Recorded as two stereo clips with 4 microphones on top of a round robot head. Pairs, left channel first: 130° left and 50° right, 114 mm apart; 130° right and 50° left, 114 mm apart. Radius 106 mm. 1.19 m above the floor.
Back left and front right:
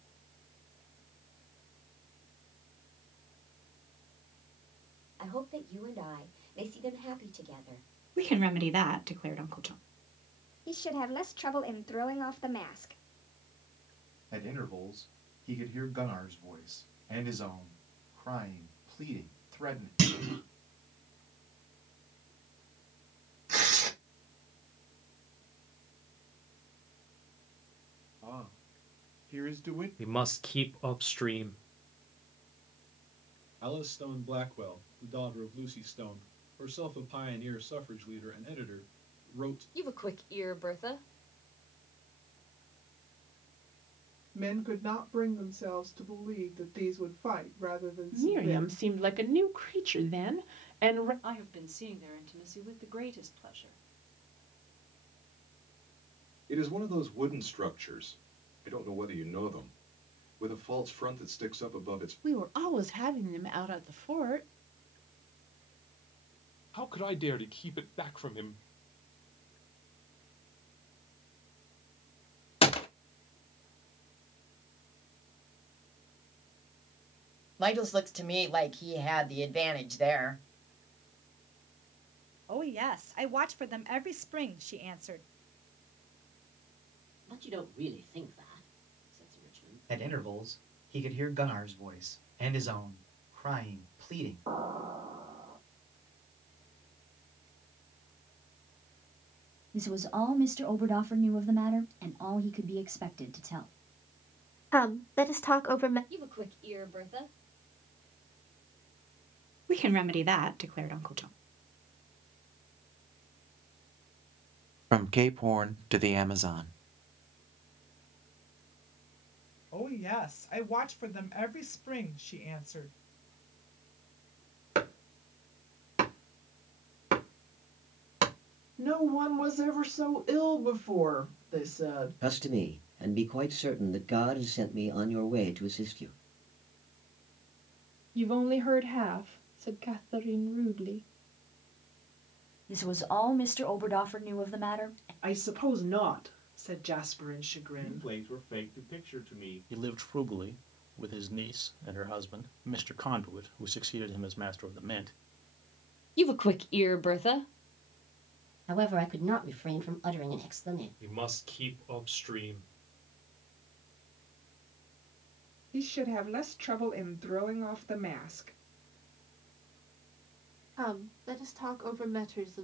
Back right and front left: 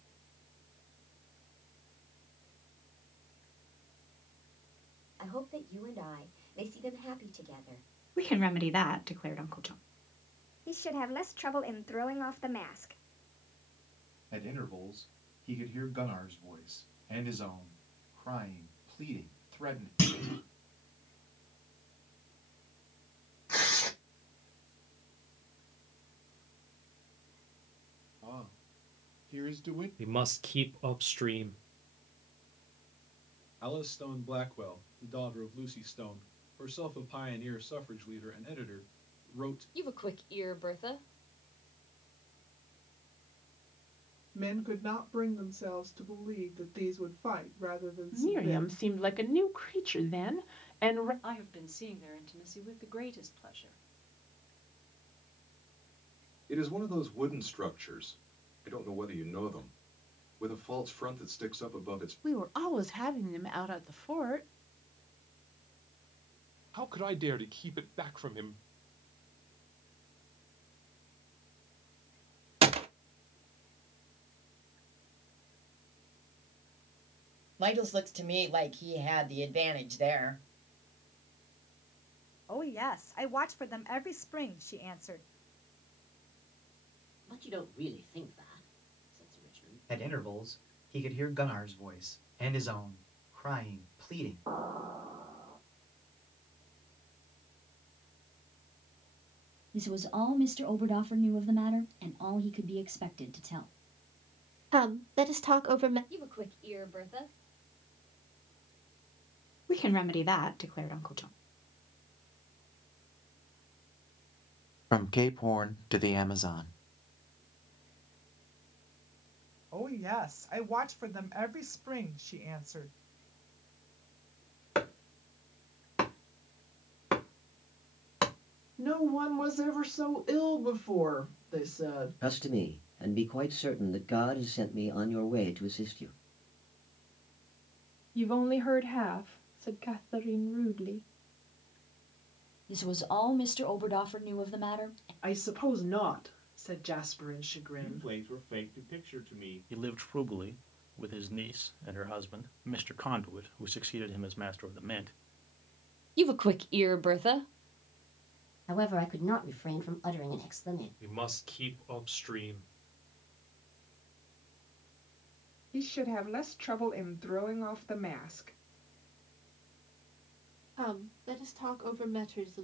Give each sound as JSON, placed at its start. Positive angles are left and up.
{"t": 5.2, "sound": "a woman speaking", "azimuth_deg": -10, "distance_m": 1.9}
{"t": 8.2, "sound": "a woman speaking", "azimuth_deg": -45, "distance_m": 1.3}
{"t": 10.7, "sound": "a woman speaking", "azimuth_deg": 170, "distance_m": 0.8}
{"t": 14.3, "sound": "a man speaking", "azimuth_deg": 0, "distance_m": 1.9}
{"t": 20.0, "sound": "a clunk", "azimuth_deg": -60, "distance_m": 1.2}
{"t": 23.5, "sound": "tearing paper", "azimuth_deg": -55, "distance_m": 1.9}
{"t": 28.2, "sound": "a man speaking", "azimuth_deg": 15, "distance_m": 1.1}
{"t": 30.0, "sound": "a man speaking", "azimuth_deg": 45, "distance_m": 0.5}
{"t": 33.6, "sound": "a man speaking", "azimuth_deg": -45, "distance_m": 1.9}
{"t": 39.8, "sound": "a woman speaking", "azimuth_deg": -175, "distance_m": 0.8}
{"t": 44.4, "sound": "a woman speaking", "azimuth_deg": -10, "distance_m": 1.4}
{"t": 48.1, "sound": "a woman speaking", "azimuth_deg": -45, "distance_m": 0.9}
{"t": 51.2, "sound": "a woman speaking", "azimuth_deg": -45, "distance_m": 2.5}
{"t": 56.5, "sound": "a man speaking", "azimuth_deg": -25, "distance_m": 2.5}
{"t": 62.2, "sound": "a woman speaking", "azimuth_deg": -35, "distance_m": 0.7}
{"t": 66.7, "sound": "a man speaking", "azimuth_deg": 95, "distance_m": 0.6}
{"t": 72.6, "sound": "a gunshot", "azimuth_deg": 90, "distance_m": 0.6}
{"t": 77.6, "sound": "a woman speaking", "azimuth_deg": 35, "distance_m": 1.3}
{"t": 82.5, "sound": "a woman speaking", "azimuth_deg": -60, "distance_m": 0.6}
{"t": 87.3, "sound": "a man speaking", "azimuth_deg": -25, "distance_m": 2.5}
{"t": 89.9, "sound": "a man speaking", "azimuth_deg": -30, "distance_m": 3.0}
{"t": 94.5, "sound": "an explosion", "azimuth_deg": -10, "distance_m": 1.3}
{"t": 99.7, "sound": "a woman speaking", "azimuth_deg": 15, "distance_m": 1.5}
{"t": 104.7, "sound": "a woman speaking", "azimuth_deg": 60, "distance_m": 0.7}
{"t": 106.1, "sound": "a woman speaking", "azimuth_deg": -20, "distance_m": 2.5}
{"t": 109.7, "sound": "a woman speaking", "azimuth_deg": -70, "distance_m": 0.7}
{"t": 114.9, "sound": "a man speaking", "azimuth_deg": -80, "distance_m": 0.6}
{"t": 119.7, "sound": "a woman speaking", "azimuth_deg": 115, "distance_m": 0.8}
{"t": 124.8, "sound": "chopping", "azimuth_deg": -45, "distance_m": 1.4}
{"t": 128.8, "sound": "a woman speaking", "azimuth_deg": -30, "distance_m": 2.0}
{"t": 132.2, "sound": "a man speaking", "azimuth_deg": -50, "distance_m": 1.6}
{"t": 138.2, "sound": "a woman speaking", "azimuth_deg": -50, "distance_m": 1.7}
{"t": 142.7, "sound": "a woman speaking", "azimuth_deg": -165, "distance_m": 0.9}
{"t": 145.2, "sound": "a woman speaking", "azimuth_deg": -45, "distance_m": 2.5}
{"t": 147.8, "sound": "a man speaking", "azimuth_deg": 90, "distance_m": 1.2}
{"t": 149.7, "sound": "a man speaking", "azimuth_deg": -15, "distance_m": 0.8}
{"t": 156.2, "sound": "a woman speaking", "azimuth_deg": 95, "distance_m": 0.6}
{"t": 158.7, "sound": "a woman speaking", "azimuth_deg": -65, "distance_m": 1.3}
{"t": 161.0, "sound": "a man speaking", "azimuth_deg": -35, "distance_m": 2.0}
{"t": 165.7, "sound": "a woman speaking", "azimuth_deg": -45, "distance_m": 2.0}
{"t": 170.8, "sound": "a woman speaking", "azimuth_deg": 5, "distance_m": 1.3}